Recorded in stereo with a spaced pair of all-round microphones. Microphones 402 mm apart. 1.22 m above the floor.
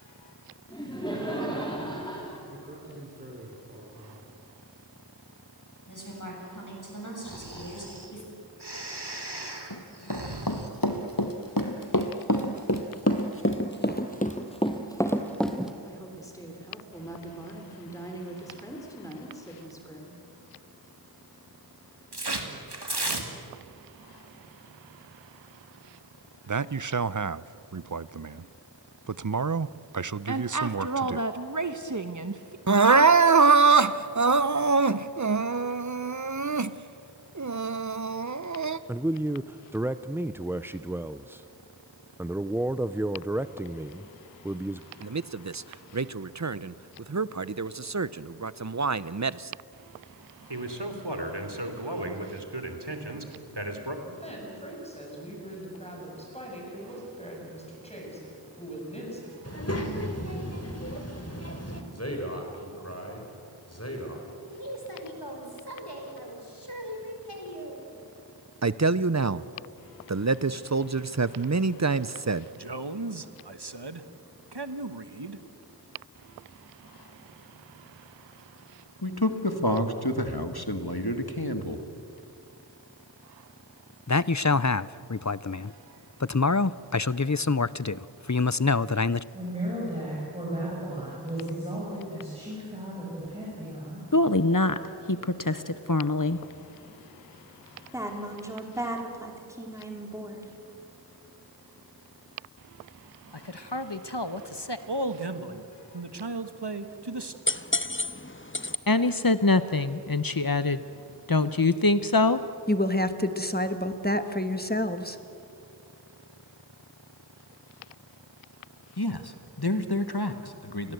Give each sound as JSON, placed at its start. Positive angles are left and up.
{"t": 0.7, "sound": "laughter", "side_deg": 10, "distance_m": 3.0}
{"t": 2.5, "sound": "a man speaking", "side_deg": -25, "distance_m": 4.0}
{"t": 5.9, "sound": "a woman speaking", "side_deg": 50, "distance_m": 8.0}
{"t": 7.2, "sound": "snoring", "side_deg": -75, "distance_m": 3.0}
{"t": 9.7, "sound": "running footsteps", "side_deg": 65, "distance_m": 3.0}
{"t": 15.8, "sound": "a woman speaking", "side_deg": 10, "distance_m": 3.0}
{"t": 22.1, "sound": "tearing paper", "side_deg": -75, "distance_m": 2.5}
{"t": 26.5, "sound": "a man speaking", "side_deg": -50, "distance_m": 0.6}
{"t": 30.3, "sound": "a woman speaking", "side_deg": -45, "distance_m": 0.9}
{"t": 32.7, "sound": "crying", "side_deg": -45, "distance_m": 0.7}
{"t": 38.9, "sound": "a man speaking", "side_deg": -5, "distance_m": 0.6}
{"t": 45.0, "sound": "a man speaking", "side_deg": -45, "distance_m": 0.6}
{"t": 50.5, "sound": "a man speaking", "side_deg": -80, "distance_m": 3.0}
{"t": 54.0, "sound": "a woman speaking", "side_deg": 15, "distance_m": 7.5}
{"t": 59.5, "sound": "a child speaking", "side_deg": 35, "distance_m": 3.0}
{"t": 61.9, "sound": "a man speaking", "side_deg": 40, "distance_m": 5.5}
{"t": 64.5, "sound": "a woman speaking", "side_deg": 85, "distance_m": 5.5}
{"t": 68.6, "sound": "a man speaking", "side_deg": -40, "distance_m": 0.7}
{"t": 72.6, "sound": "a man speaking", "side_deg": -75, "distance_m": 1.3}
{"t": 79.0, "sound": "a man speaking", "side_deg": 65, "distance_m": 1.8}
{"t": 84.1, "sound": "a man speaking", "side_deg": 45, "distance_m": 0.5}
{"t": 89.3, "sound": "a woman speaking", "side_deg": -15, "distance_m": 7.0}
{"t": 94.1, "sound": "a woman speaking", "side_deg": 50, "distance_m": 0.8}
{"t": 97.9, "sound": "a woman speaking", "side_deg": -5, "distance_m": 4.0}
{"t": 103.3, "sound": "a man speaking", "side_deg": 80, "distance_m": 1.2}
{"t": 104.9, "sound": "a man speaking", "side_deg": -80, "distance_m": 1.6}
{"t": 107.5, "sound": "cutlery clinking", "side_deg": 30, "distance_m": 0.7}
{"t": 108.9, "sound": "a woman speaking", "side_deg": 60, "distance_m": 0.7}
{"t": 112.7, "sound": "a woman speaking", "side_deg": 25, "distance_m": 1.3}
{"t": 119.0, "sound": "a man speaking", "side_deg": 70, "distance_m": 1.4}